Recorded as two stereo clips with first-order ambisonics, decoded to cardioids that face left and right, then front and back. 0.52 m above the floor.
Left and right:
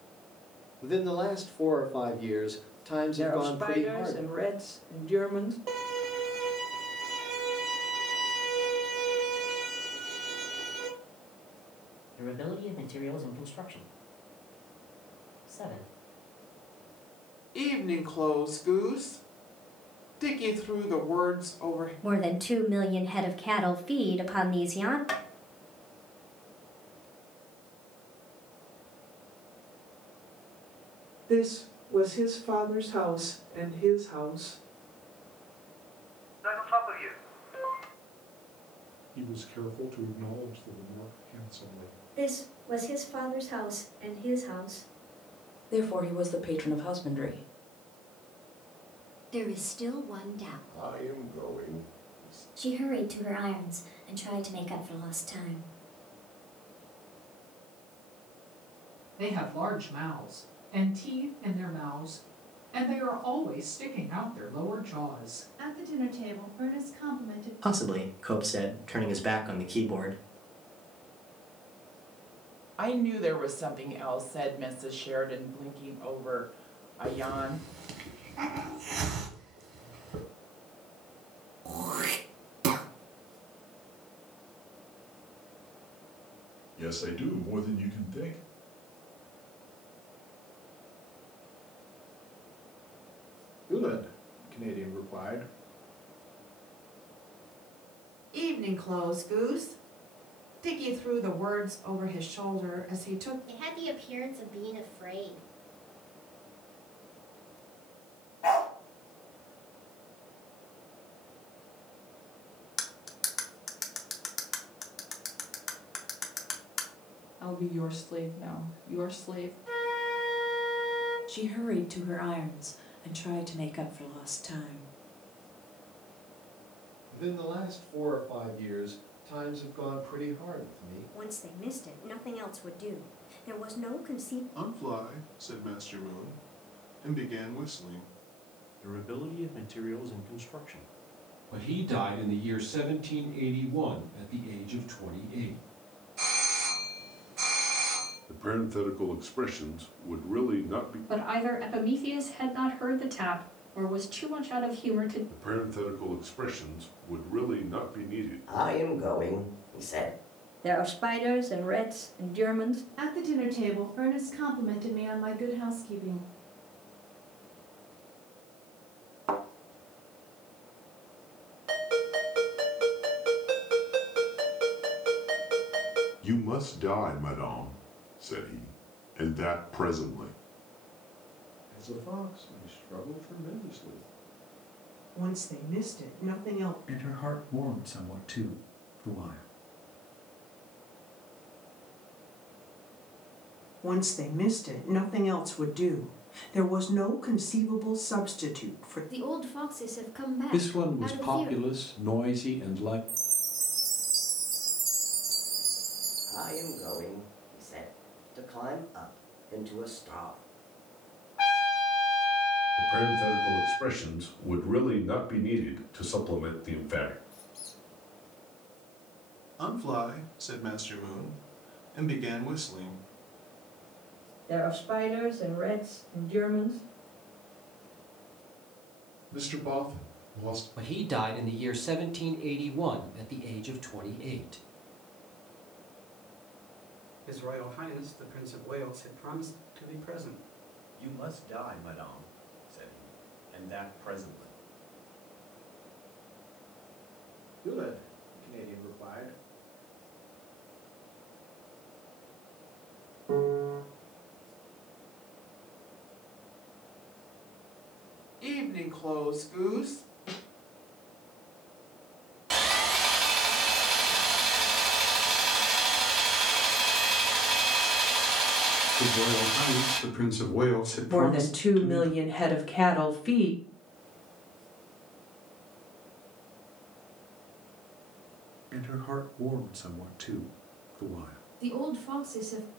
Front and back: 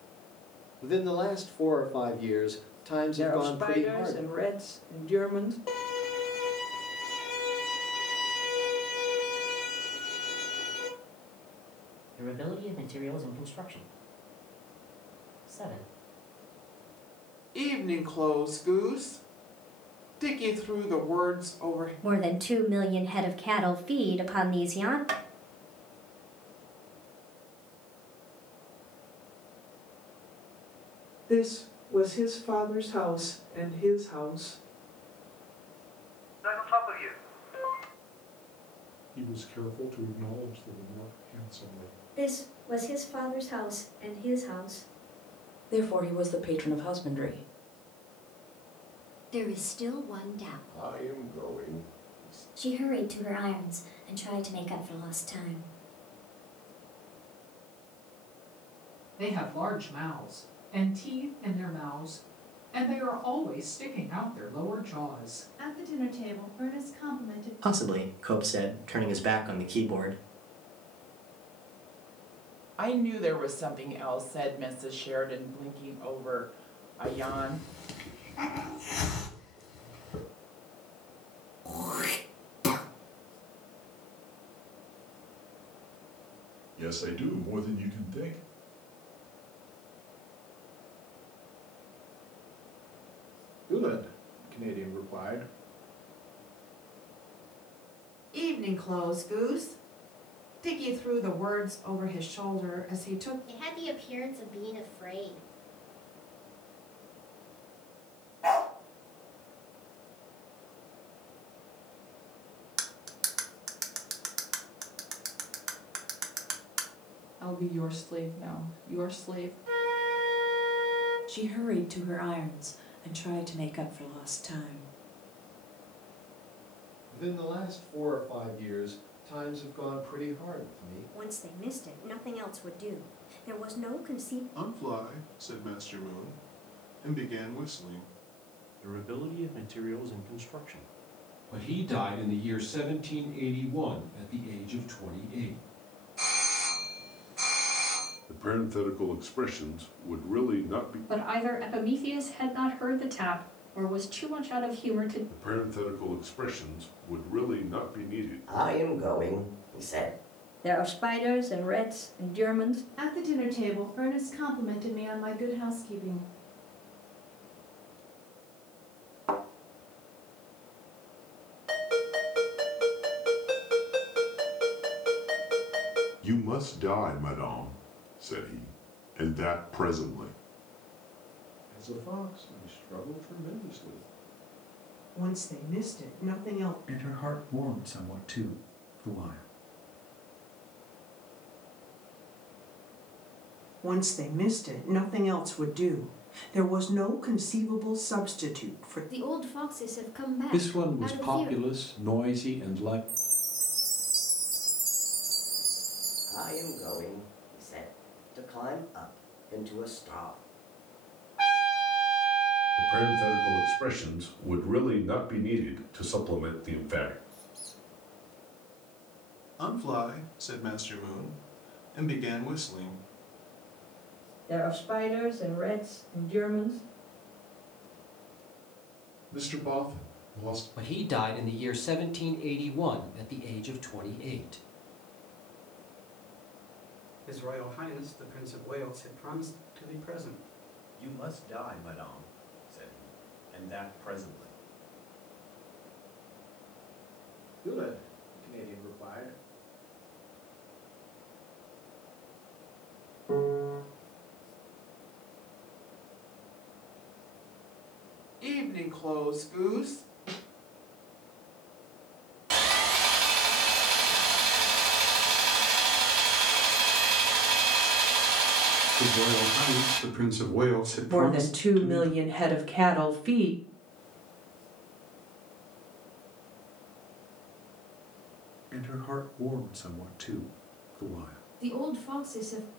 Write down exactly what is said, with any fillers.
Within the last four or five years, times have gone pretty hard. There are spiders and rats and Germans. Durability of materials and construction. Seven. Evening clothes, Goose. Take you through the words over. More than two million head of cattle feed upon these yon. This was his father's house and his house. Right on top of you. He was careful to acknowledge the remark handsomely. This was his father's house and his house. Therefore he was the patron of husbandry. There is still one doubt. I am going. She hurried to her irons and tried to make up for lost time. They have large mouths and teeth in their mouths, and they are always sticking out their lower jaws. At the dinner table, Ernest complimented... Possibly, Cope said, turning his back on the keyboard. I knew there was something else, said Missus Sheridan, blinking over a yawn. Yes, I do, more than you can think. Good, the Canadian replied. Evening clothes, Goose. Take you through the words over his shoulder as he took... It had the appearance of being afraid. I'll be your slave now, your slave. She hurried to her irons and tried to make up for lost time. Within the last four or five years, times have gone pretty hard with me. Once they missed it, nothing else would do. There was no conceit. Unfly, said Master Moon, and began whistling. Durability of materials and construction. But he died in the year seventeen eighty-one at the age of twenty-eight. The parenthetical expressions would really not be... But either Epimetheus had not heard the tap, or was too much out of humor to... The parenthetical expressions would really not be needed. I am going, he said. There are spiders and rats and Germans. At the dinner table, Ernest complimented me on my good housekeeping. You must die, madame, said he, and that presently. As a fox, I struggled tremendously. Once they missed it, nothing else. And her heart warmed somewhat, too, for a while. Once they missed it, nothing else would do. There was no conceivable substitute for... The old foxes have come back. This one was populous, noisy, and like... I am going, he said, to climb up into a star. The parenthetical expressions would really not be needed to supplement the emphatic. Unfly, said Master Moon, and began whistling. There are spiders and rats and Germans. Mister Boff lost... But he died in the year seventeen eighty-one at the age of twenty-eight. His Royal Highness, the Prince of Wales, had promised to be present. You must die, madame, said he, and that presently. Good, the Canadian replied. Evening clothes, Goose. His Royal Highness, the Prince of Wales, had more than two million head of cattle feed. And her heart warmed somewhat, too, for a while. The old foxes have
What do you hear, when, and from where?
0.8 s a man speaking: 20° left, 0.6 m
3.2 s a woman speaking: 5° left, 0.7 m
5.7 s a violin: 40° right, 0.8 m
12.2 s a man speaking: 75° left, 1.9 m
17.6 s a woman speaking: 75° left, 0.9 m
22.0 s a woman speaking: 175° right, 0.6 m
25.1 s tapping: 165° left, 1.0 m
31.3 s a woman speaking: 100° right, 2 m
36.4 s a man speaking: 15° right, 0.7 m
39.1 s a man speaking: 75° right, 2.5 m
42.2 s a woman speaking: 80° right, 2 m
45.7 s a woman speaking: 35° left, 0.9 m
49.3 s a woman speaking: 20° right, 0.8 m
50.7 s a man speaking: 85° right, 2 m
52.6 s a woman speaking: 45° right, 1.3 m
59.2 s a woman speaking: 115° right, 2 m
65.6 s a woman speaking: 85° right, 3 m
67.6 s a man speaking: 165° right, 0.8 m
72.8 s a woman speaking: 145° right, 0.8 m
77.0 s a hiss: 45° right, 1.1 m
81.7 s throat clearing: 70° right, 0.6 m
86.8 s a man speaking: 170° left, 1.4 m
93.7 s a man speaking: 170° left, 1.0 m
98.3 s a woman speaking: 95° right, 3 m
103.5 s a woman speaking: 70° right, 2 m
108.4 s a dog barking: 80° left, 1.6 m
112.8 s cutlery clinking: 145° left, 0.6 m
117.4 s a woman speaking: 90° left, 0.7 m
119.7 s a flute: straight behind, 0.9 m
121.3 s a woman speaking: 70° left, 0.7 m
127.1 s a man speaking: 110° right, 2.5 m
131.1 s a woman speaking: 90° left, 0.6 m
134.6 s a man speaking: 125° right, 1.3 m
138.8 s a man speaking: 160° left, 0.7 m
141.5 s a man speaking: 100° right, 2 m
146.2 s a doorbell: 115° right, 2 m
148.3 s a man speaking: 15° right, 0.7 m
151.1 s a woman speaking: 140° right, 1.8 m
155.3 s a man speaking: 35° right, 1.0 m
158.5 s a man speaking: 80° left, 1.9 m
160.6 s a woman speaking: 85° right, 0.7 m
163.0 s a woman speaking: 115° right, 1.0 m
169.3 s a thud: 125° right, 1.1 m
171.7 s a ringtone: 105° right, 2 m
176.2 s a man speaking: 40° left, 1.0 m
181.7 s a man speaking: 170° left, 1.0 m
185.2 s a woman speaking: 90° right, 2.5 m
186.9 s a man speaking: 35° left, 1.2 m
193.8 s a woman speaking: 155° left, 1.2 m
199.1 s a woman speaking: 5° right, 0.8 m
200.5 s a man speaking: 80° left, 0.6 m
203.1 s a chime: 135° right, 0.7 m
206.3 s a man speaking: 45° right, 0.9 m
211.4 s a trumpet: 65° left, 1.5 m
212.8 s a man speaking: 135° left, 1.8 m
217.3 s a squeak: 85° left, 1.0 m
219.6 s a man speaking: 35° right, 1.0 m
224.5 s a woman speaking: 85° right, 2.5 m
229.3 s a man speaking: 95° right, 3 m
230.8 s a man speaking: 20° right, 0.9 m
237.3 s a man speaking: 70° right, 2.5 m
241.0 s a man speaking: 85° right, 2.5 m
247.6 s a man speaking: 95° right, 0.9 m
253.3 s a piano: 70° right, 0.8 m
258.4 s a woman speaking: 10° left, 1.1 m
260.3 s a snare drum: 145° left, 1.5 m
262.5 s sawing: 150° right, 0.9 m
269.0 s a man speaking: 140° left, 1.3 m
271.1 s a woman speaking: 150° left, 1.0 m
278.7 s a man speaking: 75° right, 0.8 m
281.6 s a woman speaking: 100° right, 2.5 m